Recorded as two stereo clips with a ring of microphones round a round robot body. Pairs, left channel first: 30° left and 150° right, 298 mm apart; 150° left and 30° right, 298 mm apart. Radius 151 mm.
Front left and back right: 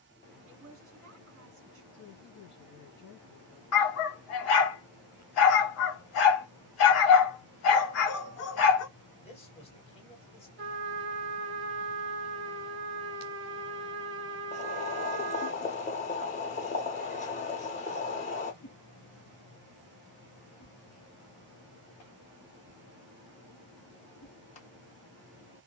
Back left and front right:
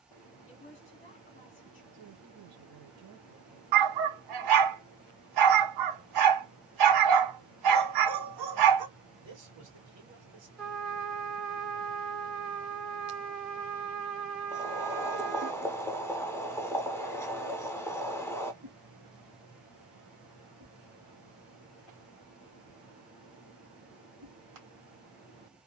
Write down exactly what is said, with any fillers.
It was to that class of children figures were a joke. This was the king of his...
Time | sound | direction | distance
0.5 | a woman speaking | 150° right | 1.3 m
1.9 | a woman speaking | 10° right | 1.7 m
3.7 | a dog barking | 10° right | 1.1 m
9.2 | a man speaking | 40° right | 2.5 m
10.6 | a trumpet | 125° right | 1.2 m
14.5 | boiling | 75° left | 0.9 m
18.6 | a whoosh | 15° right | 1.8 m
24.6 | crushing | 35° right | 1.4 m